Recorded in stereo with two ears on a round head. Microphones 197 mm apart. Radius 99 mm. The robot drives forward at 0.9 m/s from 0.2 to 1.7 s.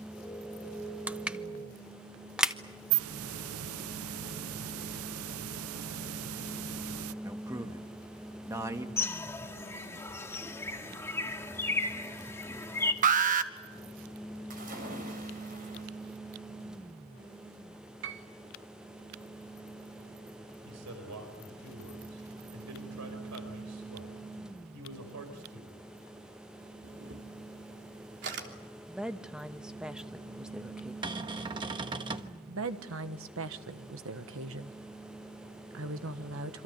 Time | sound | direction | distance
1.1 | crushing | 5° right (ahead or behind) | 0.6 m
2.9 | a hiss | 75° right (ahead or behind) | 0.6 m
7.2 | a man speaking | 15° right (ahead or behind) | 1.8 m
9.0 | a bird | 10° left (ahead or behind) | 1.8 m
13.0 | an alarm | 40° right (ahead or behind) | 1.4 m
14.5 | a splash | 40° right (ahead or behind) | 7.5 m
18.0 | a piano | 60° right (ahead or behind) | 2 m
20.6 | a man speaking | 90° right | 5 m
26.8 | a camera shutter | 55° right (ahead or behind) | 3.5 m
28.9 | a woman speaking | 5° right (ahead or behind) | 1.1 m
31.0 | a cupboard door | 20° right (ahead or behind) | 1.1 m
32.5 | a woman speaking | 65° right (ahead or behind) | 1.4 m